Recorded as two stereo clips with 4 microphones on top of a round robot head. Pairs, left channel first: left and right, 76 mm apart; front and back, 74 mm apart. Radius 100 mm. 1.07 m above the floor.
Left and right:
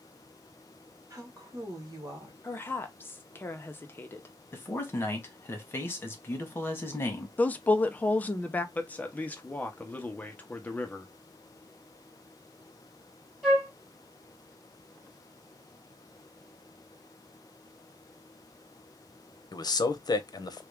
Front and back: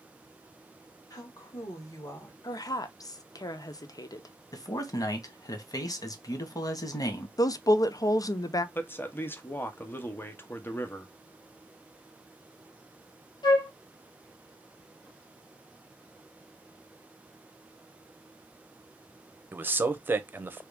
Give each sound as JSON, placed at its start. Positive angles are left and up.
{"t": 1.1, "sound": "a woman speaking", "azimuth_deg": -40, "distance_m": 1.9}
{"t": 2.4, "sound": "a woman speaking", "azimuth_deg": 30, "distance_m": 0.8}
{"t": 4.5, "sound": "a man speaking", "azimuth_deg": 30, "distance_m": 1.2}
{"t": 7.4, "sound": "a woman speaking", "azimuth_deg": 25, "distance_m": 0.6}
{"t": 8.8, "sound": "a man speaking", "azimuth_deg": 35, "distance_m": 0.8}
{"t": 13.4, "sound": "a flute", "azimuth_deg": -5, "distance_m": 2.0}
{"t": 19.5, "sound": "a man speaking", "azimuth_deg": 115, "distance_m": 0.8}